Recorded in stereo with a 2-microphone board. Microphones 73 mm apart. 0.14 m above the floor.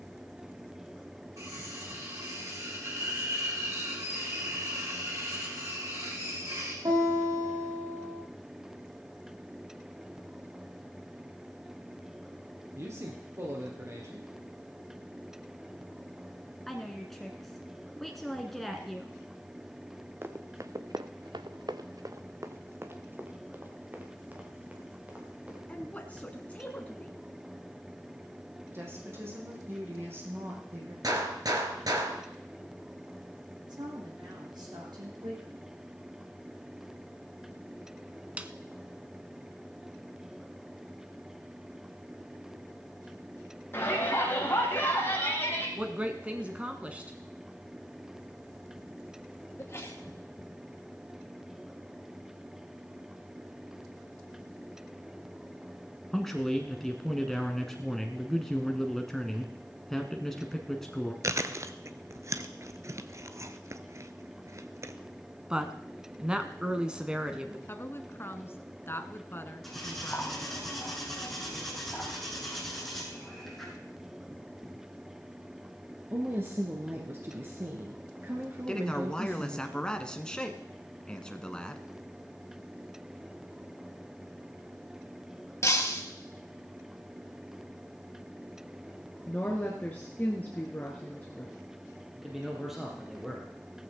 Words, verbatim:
You seem full of information. I know your tricks. Wait till I get at you. And what sort of table do you? Despotism of beauty is not favorable. Solomon now is starting quickly. What great things accomplished. Punctually at the appointed hour next morning, the good-humored little attorney tapped at Mister Pickwick's door. But in that early severity of the cover with crumbs, dot with butter, and brown bread. Only a single light was to be seen, coming from getting our wireless apparatus in shape, answered the lad. Nor let their skins be brought into it. They'd be no worse off than they were.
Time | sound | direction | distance
1.4 | cutlery clinking | 50° right (ahead or behind) | 7.5 m
6.8 | a guitar | 60° right (ahead or behind) | 10 m
12.8 | a man speaking | 40° right (ahead or behind) | 3.5 m
16.7 | a woman speaking | centre (ahead or behind) | 1.3 m
20.2 | running footsteps | 30° right (ahead or behind) | 1.3 m
25.7 | a woman speaking | 20° left (ahead or behind) | 1.5 m
28.7 | a woman speaking | 35° right (ahead or behind) | 5.5 m
31.0 | a gunshot | 55° right (ahead or behind) | 2 m
33.7 | a woman speaking | 75° right (ahead or behind) | 7 m
38.4 | a snare drum | 15° right (ahead or behind) | 0.7 m
43.7 | a shout | 30° left (ahead or behind) | 5.5 m
45.8 | a woman speaking | 20° right (ahead or behind) | 1.2 m
49.6 | a sneeze | 35° left (ahead or behind) | 2.5 m
56.1 | a man speaking | 5° left (ahead or behind) | 1.2 m
61.2 | chewing | 45° right (ahead or behind) | 0.8 m
65.5 | a woman speaking | 10° right (ahead or behind) | 1.2 m
67.7 | a woman speaking | 35° left (ahead or behind) | 1.2 m
69.6 | cutlery clinking | 5° left (ahead or behind) | 4 m
76.1 | a woman speaking | 30° right (ahead or behind) | 1.9 m
78.7 | a man speaking | 10° left (ahead or behind) | 1.2 m
85.6 | breaking glass | 40° left (ahead or behind) | 2 m
89.3 | a woman speaking | 25° left (ahead or behind) | 1.9 m
92.2 | a man speaking | 5° right (ahead or behind) | 3.5 m